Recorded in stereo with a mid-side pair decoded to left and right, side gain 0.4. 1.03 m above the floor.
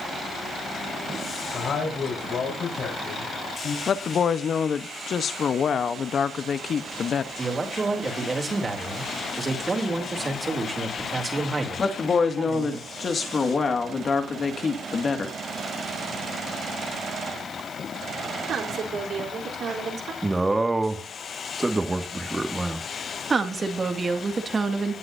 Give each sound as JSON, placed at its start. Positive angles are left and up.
{"t": 1.5, "sound": "a man speaking", "azimuth_deg": 65, "distance_m": 4.5}
{"t": 3.9, "sound": "a woman speaking", "azimuth_deg": 55, "distance_m": 1.0}
{"t": 7.4, "sound": "a man speaking", "azimuth_deg": -30, "distance_m": 3.0}
{"t": 11.8, "sound": "a woman speaking", "azimuth_deg": 45, "distance_m": 2.0}
{"t": 18.5, "sound": "a woman speaking", "azimuth_deg": -65, "distance_m": 3.5}
{"t": 20.2, "sound": "a man speaking", "azimuth_deg": -20, "distance_m": 1.9}
{"t": 23.3, "sound": "a woman speaking", "azimuth_deg": -35, "distance_m": 2.0}